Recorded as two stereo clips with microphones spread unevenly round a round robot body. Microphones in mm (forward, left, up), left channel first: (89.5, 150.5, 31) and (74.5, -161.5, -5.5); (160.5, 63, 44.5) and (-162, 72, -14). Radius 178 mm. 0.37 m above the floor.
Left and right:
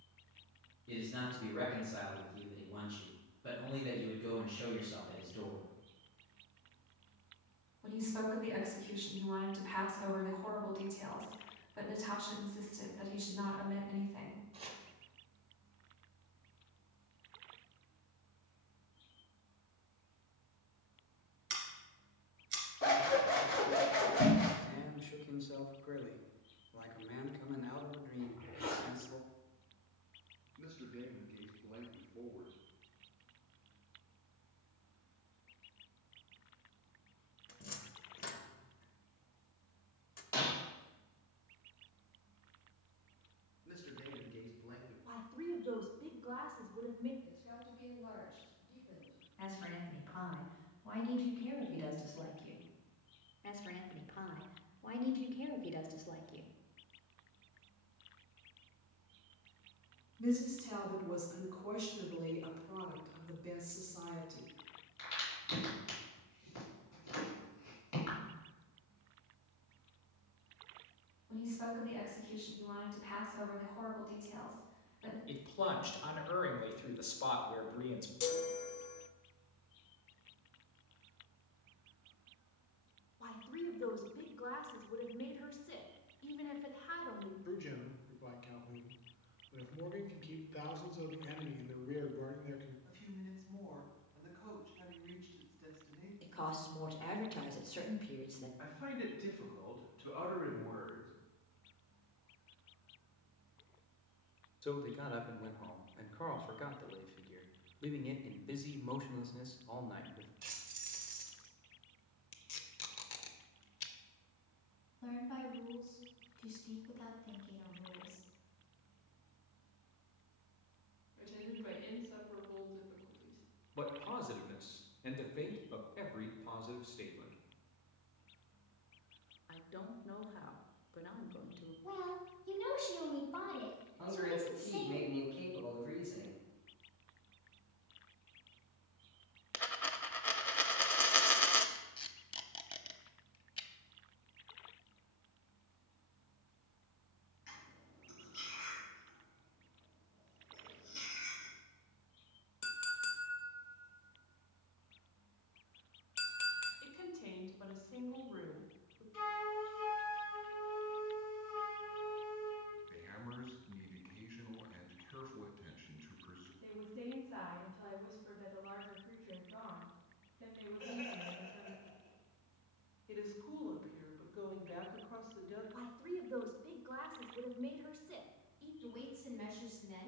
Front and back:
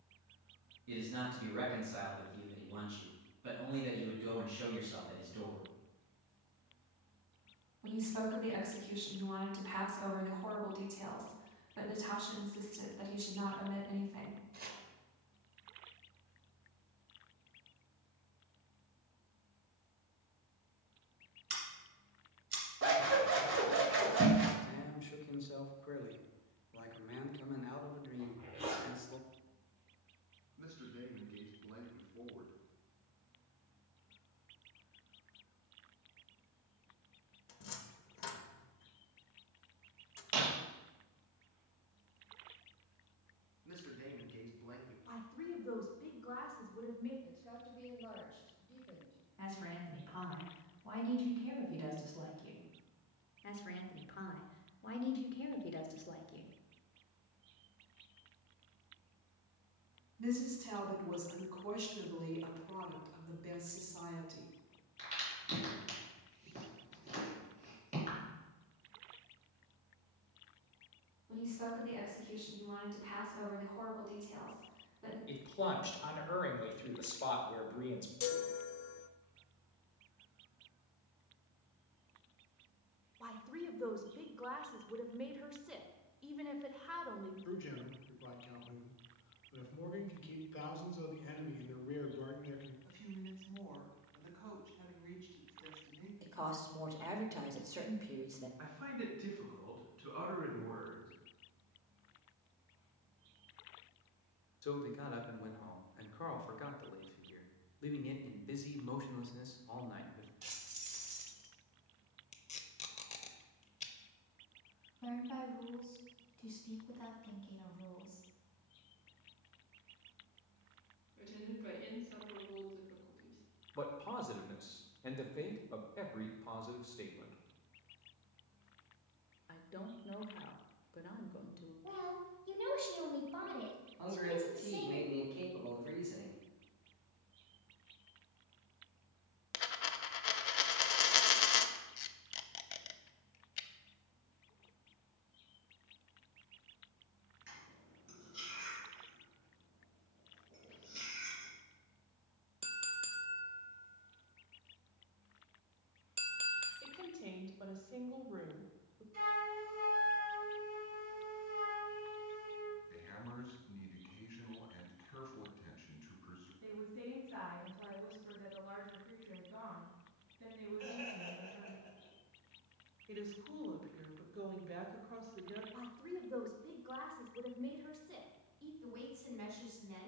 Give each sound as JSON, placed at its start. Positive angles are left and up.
{"t": 0.9, "sound": "a man speaking", "azimuth_deg": 165, "distance_m": 3.0}
{"t": 7.8, "sound": "a woman speaking", "azimuth_deg": 180, "distance_m": 2.5}
{"t": 14.5, "sound": "chopping", "azimuth_deg": -150, "distance_m": 0.6}
{"t": 21.5, "sound": "scissors", "azimuth_deg": -135, "distance_m": 1.9}
{"t": 22.8, "sound": "scissors", "azimuth_deg": 150, "distance_m": 1.5}
{"t": 24.6, "sound": "a man speaking", "azimuth_deg": 45, "distance_m": 1.1}
{"t": 28.2, "sound": "a zipper", "azimuth_deg": 140, "distance_m": 1.6}
{"t": 30.6, "sound": "a man speaking", "azimuth_deg": -145, "distance_m": 3.0}
{"t": 37.5, "sound": "a cupboard door", "azimuth_deg": 20, "distance_m": 0.8}
{"t": 40.3, "sound": "breaking glass", "azimuth_deg": 170, "distance_m": 1.3}
{"t": 43.6, "sound": "a man speaking", "azimuth_deg": 160, "distance_m": 2.5}
{"t": 45.0, "sound": "a woman speaking", "azimuth_deg": -55, "distance_m": 1.3}
{"t": 47.2, "sound": "a woman speaking", "azimuth_deg": 90, "distance_m": 1.9}
{"t": 49.4, "sound": "a woman speaking", "azimuth_deg": 105, "distance_m": 3.5}
{"t": 53.4, "sound": "a woman speaking", "azimuth_deg": 35, "distance_m": 1.0}
{"t": 60.2, "sound": "a woman speaking", "azimuth_deg": -170, "distance_m": 2.0}
{"t": 65.0, "sound": "a crack", "azimuth_deg": 110, "distance_m": 3.5}
{"t": 71.3, "sound": "a woman speaking", "azimuth_deg": 105, "distance_m": 3.5}
{"t": 75.3, "sound": "a man speaking", "azimuth_deg": 55, "distance_m": 1.2}
{"t": 78.2, "sound": "a chime", "azimuth_deg": 55, "distance_m": 0.6}
{"t": 83.2, "sound": "a woman speaking", "azimuth_deg": 110, "distance_m": 1.0}
{"t": 87.5, "sound": "a man speaking", "azimuth_deg": 40, "distance_m": 1.2}
{"t": 92.8, "sound": "a woman speaking", "azimuth_deg": 170, "distance_m": 2.5}
{"t": 96.2, "sound": "a woman speaking", "azimuth_deg": 155, "distance_m": 1.1}
{"t": 98.6, "sound": "a man speaking", "azimuth_deg": 140, "distance_m": 3.5}
{"t": 104.6, "sound": "a man speaking", "azimuth_deg": 15, "distance_m": 1.0}
{"t": 110.4, "sound": "keys jangling", "azimuth_deg": -135, "distance_m": 0.7}
{"t": 112.3, "sound": "tape being pulled", "azimuth_deg": 70, "distance_m": 0.8}
{"t": 115.0, "sound": "a woman speaking", "azimuth_deg": 90, "distance_m": 3.0}
{"t": 121.2, "sound": "a woman speaking", "azimuth_deg": 115, "distance_m": 4.0}
{"t": 123.8, "sound": "a man speaking", "azimuth_deg": 95, "distance_m": 0.8}
{"t": 129.5, "sound": "a woman speaking", "azimuth_deg": 55, "distance_m": 0.9}
{"t": 131.8, "sound": "a woman speaking", "azimuth_deg": 110, "distance_m": 2.5}
{"t": 134.0, "sound": "a man speaking", "azimuth_deg": 175, "distance_m": 3.0}
{"t": 139.5, "sound": "a dropped coin", "azimuth_deg": 0, "distance_m": 0.6}
{"t": 141.8, "sound": "tape being pulled", "azimuth_deg": 10, "distance_m": 0.5}
{"t": 147.5, "sound": "cutlery clinking", "azimuth_deg": 125, "distance_m": 4.0}
{"t": 152.6, "sound": "a clink", "azimuth_deg": 120, "distance_m": 0.7}
{"t": 156.8, "sound": "a woman speaking", "azimuth_deg": 115, "distance_m": 1.5}
{"t": 159.1, "sound": "a flute", "azimuth_deg": 125, "distance_m": 1.8}
{"t": 162.9, "sound": "a man speaking", "azimuth_deg": 5, "distance_m": 1.9}
{"t": 166.6, "sound": "a woman speaking", "azimuth_deg": -140, "distance_m": 2.5}
{"t": 170.8, "sound": "laughter", "azimuth_deg": 150, "distance_m": 2.5}
{"t": 173.1, "sound": "a woman speaking", "azimuth_deg": 140, "distance_m": 1.3}
{"t": 175.7, "sound": "a woman speaking", "azimuth_deg": -155, "distance_m": 1.2}
{"t": 178.8, "sound": "a woman speaking", "azimuth_deg": -155, "distance_m": 2.5}